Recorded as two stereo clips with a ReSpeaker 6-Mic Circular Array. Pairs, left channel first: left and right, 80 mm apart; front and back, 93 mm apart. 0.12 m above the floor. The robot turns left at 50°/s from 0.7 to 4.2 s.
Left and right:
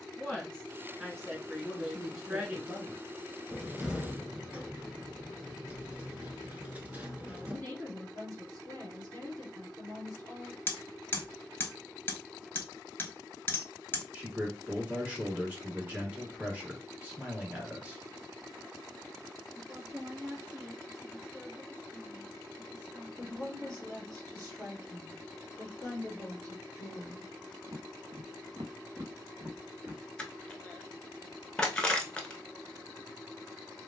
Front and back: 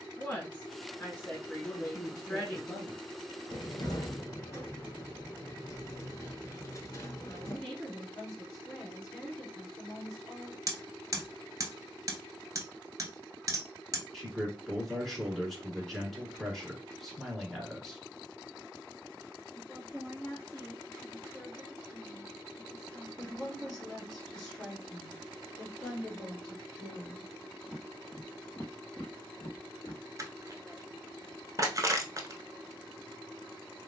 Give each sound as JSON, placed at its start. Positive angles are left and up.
{"t": 0.2, "sound": "a woman speaking", "azimuth_deg": 35, "distance_m": 1.6}
{"t": 1.6, "sound": "a man speaking", "azimuth_deg": 10, "distance_m": 1.7}
{"t": 3.5, "sound": "a cupboard door", "azimuth_deg": 0, "distance_m": 0.7}
{"t": 7.5, "sound": "a woman speaking", "azimuth_deg": -85, "distance_m": 1.9}
{"t": 10.7, "sound": "hammering", "azimuth_deg": 145, "distance_m": 0.7}
{"t": 14.1, "sound": "a man speaking", "azimuth_deg": -85, "distance_m": 1.3}
{"t": 19.5, "sound": "a woman speaking", "azimuth_deg": -45, "distance_m": 1.7}
{"t": 23.2, "sound": "a woman speaking", "azimuth_deg": -80, "distance_m": 2.0}
{"t": 27.7, "sound": "footsteps", "azimuth_deg": -90, "distance_m": 0.9}
{"t": 30.2, "sound": "crushing", "azimuth_deg": 160, "distance_m": 0.6}